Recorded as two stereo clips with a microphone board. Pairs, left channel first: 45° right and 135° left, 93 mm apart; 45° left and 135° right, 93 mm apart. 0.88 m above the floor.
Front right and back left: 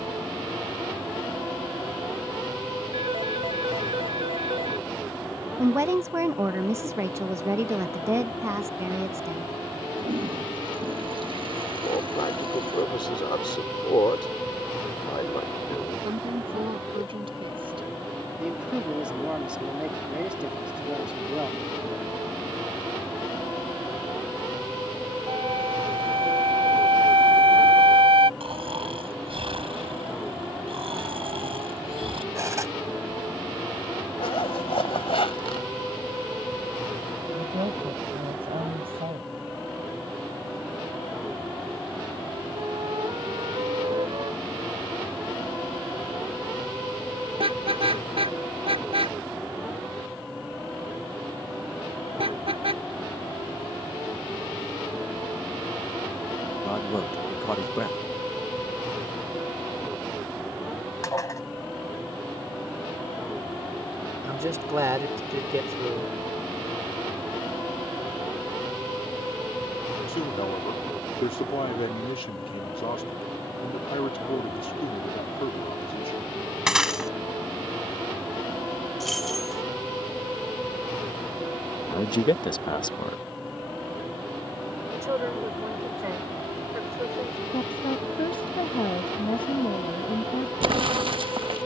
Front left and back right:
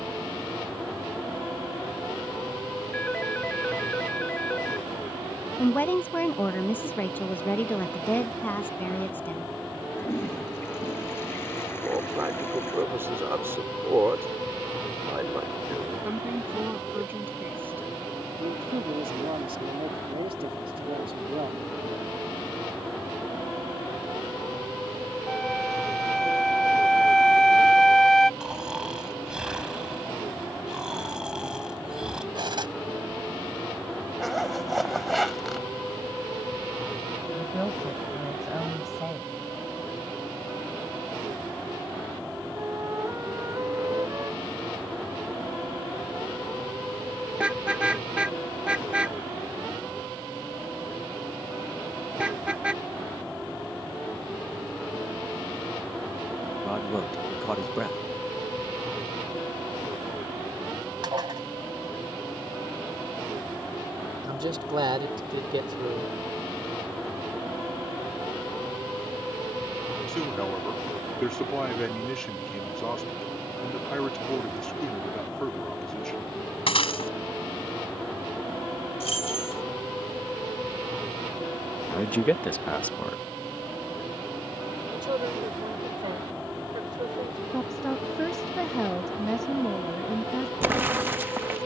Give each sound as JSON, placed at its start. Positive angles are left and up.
{"t": 2.9, "sound": "a phone ringing", "azimuth_deg": 120}
{"t": 5.6, "sound": "a woman speaking", "azimuth_deg": 100}
{"t": 10.0, "sound": "a toilet flushing", "azimuth_deg": 110}
{"t": 11.8, "sound": "a man speaking", "azimuth_deg": -70}
{"t": 16.0, "sound": "a woman speaking", "azimuth_deg": 155}
{"t": 18.4, "sound": "a man speaking", "azimuth_deg": -145}
{"t": 25.3, "sound": "a flute", "azimuth_deg": 130}
{"t": 28.4, "sound": "snoring", "azimuth_deg": 145}
{"t": 32.4, "sound": "cutlery clinking", "azimuth_deg": -170}
{"t": 34.2, "sound": "a zipper", "azimuth_deg": -45}
{"t": 37.3, "sound": "a woman speaking", "azimuth_deg": 140}
{"t": 42.5, "sound": "a flute", "azimuth_deg": 170}
{"t": 47.4, "sound": "a car horn", "azimuth_deg": 145}
{"t": 56.6, "sound": "a man speaking", "azimuth_deg": -35}
{"t": 61.0, "sound": "dishes clattering", "azimuth_deg": -100}
{"t": 64.2, "sound": "a man speaking", "azimuth_deg": -165}
{"t": 70.1, "sound": "a man speaking", "azimuth_deg": -35}
{"t": 76.7, "sound": "breaking glass", "azimuth_deg": 50}
{"t": 79.0, "sound": "keys jangling", "azimuth_deg": 45}
{"t": 81.9, "sound": "a man speaking", "azimuth_deg": -25}
{"t": 84.9, "sound": "a woman speaking", "azimuth_deg": -165}
{"t": 87.5, "sound": "a woman speaking", "azimuth_deg": -40}
{"t": 90.6, "sound": "an explosion", "azimuth_deg": 155}